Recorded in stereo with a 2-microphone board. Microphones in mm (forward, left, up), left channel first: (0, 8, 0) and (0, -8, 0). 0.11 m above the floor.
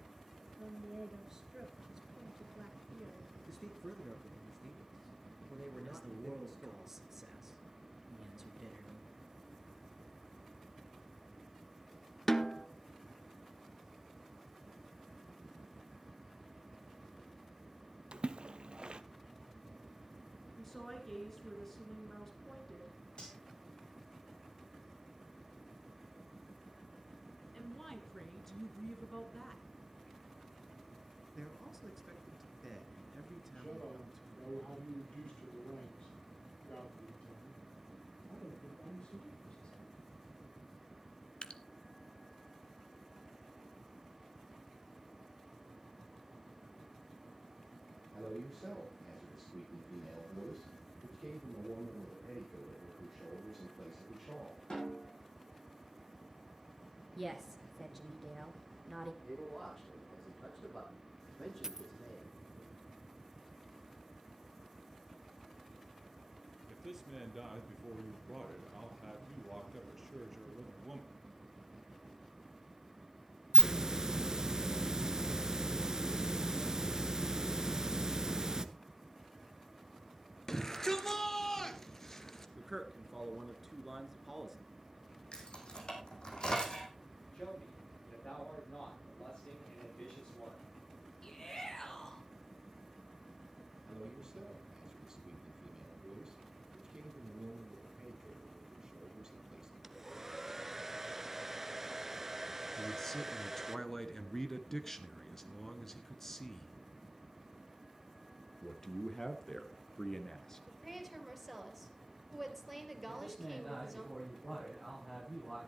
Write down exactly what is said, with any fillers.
Don Diego stroked his pointed black beard. To speak further of the Instincts, for they were not the world calls success, he answered bitterly. And so I gazed where the Singing Mouse pointed. And why, pray, do you grieve about that? They are also expected to beg every time they come to know how you reduce to the ranks. Godfrey told me. I don't think I'm assuming this is happening. Hello yourself, answered a squeaky female voice, which came from a woman with a petticoat over her shoulders in place of a shawl. Yes, said Jimmy Dale, nodding. Abel watched him as he touched a button, mentioned his name. If this man dies before you've brought it, I'll have you locked up as sure as you're a living woman. Come on! The Kirk can follow one of two lines of policy. Show me that thou art not molesting and ambitious one. Yeah! Hello yourself, answered the squeaky female voice, which came from the woman with a petticoat over her shoulders in place of the He would sit in the twilight and read a dictionary as long as he could see. What do you have there? Brian asked. The Praetor Marcellus, who had slain the Gaulish king with his own... Before you brought it, I'll have you locked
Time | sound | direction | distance
0.6 | a woman speaking | 20° right (ahead or behind) | 1.6 m
3.5 | a man speaking | 5° left (ahead or behind) | 1.6 m
5.8 | a man speaking | 15° right (ahead or behind) | 1.9 m
12.3 | a snare drum | 30° left (ahead or behind) | 0.8 m
18.1 | a splash | 75° right (ahead or behind) | 0.7 m
20.6 | a woman speaking | 20° left (ahead or behind) | 1.7 m
23.2 | cutlery clinking | 70° left (ahead or behind) | 5 m
27.5 | a woman speaking | 15° left (ahead or behind) | 1.6 m
31.4 | a man speaking | 10° right (ahead or behind) | 1.6 m
33.5 | a man speaking | 80° left | 8.5 m
38.3 | a man speaking | 70° left (ahead or behind) | 4.5 m
41.4 | dripping | 65° left (ahead or behind) | 0.7 m
48.1 | a man speaking | 20° left (ahead or behind) | 5.5 m
54.7 | a snare drum | 60° left (ahead or behind) | 8 m
57.2 | a woman speaking | centre (ahead or behind) | 1.7 m
59.2 | a man speaking | 30° left (ahead or behind) | 7 m
61.6 | a dropped coin | 35° right (ahead or behind) | 0.5 m
66.7 | a man speaking | 10° right (ahead or behind) | 2.5 m
73.5 | a hiss | 35° right (ahead or behind) | 0.9 m
80.5 | a shout | 20° left (ahead or behind) | 1.7 m
82.6 | a man speaking | 15° right (ahead or behind) | 1.7 m
85.3 | keys jangling | 60° left (ahead or behind) | 3.5 m
87.3 | a man speaking | 65° left (ahead or behind) | 7.5 m
91.2 | a shout | 40° left (ahead or behind) | 4.5 m
93.8 | a man speaking | 35° right (ahead or behind) | 4 m
99.8 | a hair dryer | 20° right (ahead or behind) | 0.9 m
102.8 | a man speaking | 20° left (ahead or behind) | 1.3 m
108.6 | a man speaking | 30° left (ahead or behind) | 1.4 m
110.7 | a woman speaking | centre (ahead or behind) | 3 m
113.1 | a man speaking | 15° left (ahead or behind) | 7 m